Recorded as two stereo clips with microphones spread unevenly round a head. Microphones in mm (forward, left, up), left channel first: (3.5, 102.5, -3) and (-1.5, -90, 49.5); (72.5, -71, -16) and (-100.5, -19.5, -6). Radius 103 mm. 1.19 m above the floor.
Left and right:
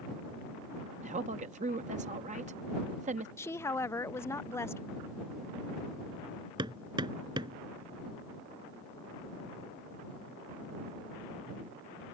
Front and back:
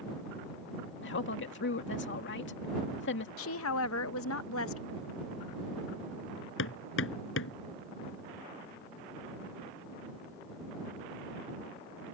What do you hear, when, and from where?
1.0 s a woman speaking: 35° right
3.4 s a woman speaking: 10° left
6.6 s hammering: 25° right